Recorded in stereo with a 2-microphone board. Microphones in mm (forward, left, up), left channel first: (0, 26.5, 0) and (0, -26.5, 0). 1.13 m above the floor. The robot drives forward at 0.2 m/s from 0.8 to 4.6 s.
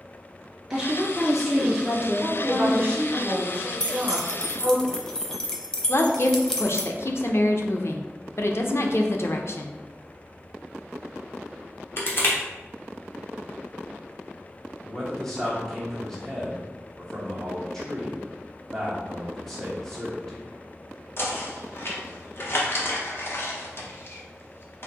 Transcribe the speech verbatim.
As she walked down the street and left you, while the sheep holds love. Love gives the push that keeps a marriage moving, but it does not give the direction. Whether the sound came from his head or from the hollow tree, that no one could say with certainty.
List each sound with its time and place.
0.7 s a woman speaking: centre (ahead or behind), 1.2 m
2.2 s a woman speaking: 40° right (ahead or behind), 1.1 m; by 4.8 s 30° right (ahead or behind), 1.4 m
3.8 s keys jangling: 10° left (ahead or behind), 0.7 m
5.9 s a woman speaking: 55° left (ahead or behind), 0.5 m
12.0 s crushing: 50° left (ahead or behind), 1.0 m
14.8 s a man speaking: 10° left (ahead or behind), 1.6 m
21.2 s knocking: 50° left (ahead or behind), 0.8 m